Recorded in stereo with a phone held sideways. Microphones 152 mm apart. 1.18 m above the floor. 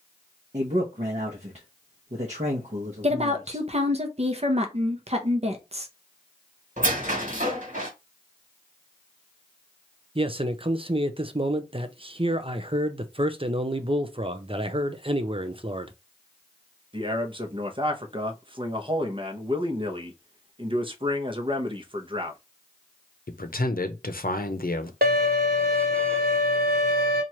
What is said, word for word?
A brook ran out of it, with a tranquil little Get about noise. two pounds of beef or mutton, cut in bits. Yes, and it comes to me at this moment that here I heard the first and only bullfrog that I heard anywhere in Florida. The Arabs of North Africa fling a holy man willy-nilly into a spring as a remedy for drought. He pretended to find the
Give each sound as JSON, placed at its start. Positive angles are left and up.
{"t": 0.5, "sound": "a man speaking", "side_deg": -50, "distance_m": 0.9}
{"t": 3.0, "sound": "a woman speaking", "side_deg": -45, "distance_m": 0.9}
{"t": 6.8, "sound": "a squeak", "side_deg": -60, "distance_m": 1.5}
{"t": 10.2, "sound": "a man speaking", "side_deg": -35, "distance_m": 0.5}
{"t": 16.9, "sound": "a man speaking", "side_deg": -35, "distance_m": 0.8}
{"t": 23.3, "sound": "a man speaking", "side_deg": 70, "distance_m": 0.7}
{"t": 25.0, "sound": "a violin", "side_deg": -80, "distance_m": 1.2}